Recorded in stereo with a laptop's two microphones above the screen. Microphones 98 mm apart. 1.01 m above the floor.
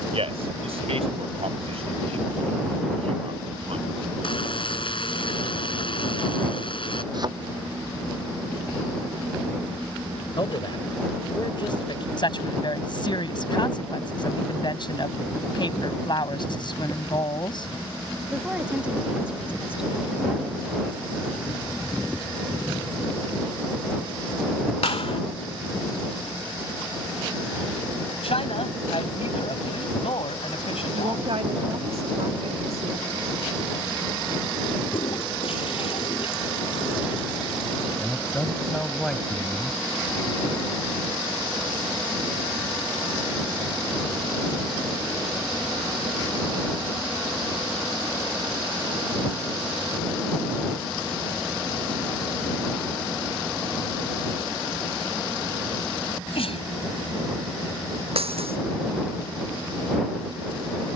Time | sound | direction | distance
0.1 | a man speaking | 85° right | ?
4.2 | a buzzer | 60° left (ahead or behind) | ?
7.1 | a thud | 45° right (ahead or behind) | ?
10.4 | a man speaking | 55° left (ahead or behind) | ?
12.2 | a woman speaking | 55° left (ahead or behind) | ?
18.3 | a woman speaking | 10° right (ahead or behind) | ?
24.8 | a clap | 80° left | ?
28.2 | a man speaking | 75° left (ahead or behind) | ?
30.9 | a woman speaking | 80° right | ?
34.9 | a toilet flushing | 65° left (ahead or behind) | ?
38.0 | a man speaking | 5° left (ahead or behind) | ?
56.1 | a sneeze | 75° left (ahead or behind) | ?
58.1 | breaking glass | 80° right | ?